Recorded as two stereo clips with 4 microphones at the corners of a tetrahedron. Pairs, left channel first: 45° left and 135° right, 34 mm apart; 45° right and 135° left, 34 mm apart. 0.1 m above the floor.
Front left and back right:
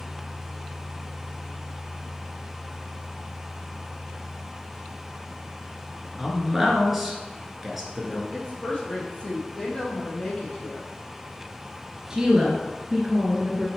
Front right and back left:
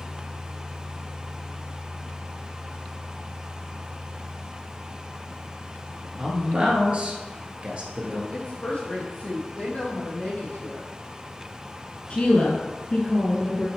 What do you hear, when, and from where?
6.2 s a man speaking: 145° left, 1.6 m
8.3 s a woman speaking: 10° right, 2.5 m
12.1 s a woman speaking: 75° right, 2 m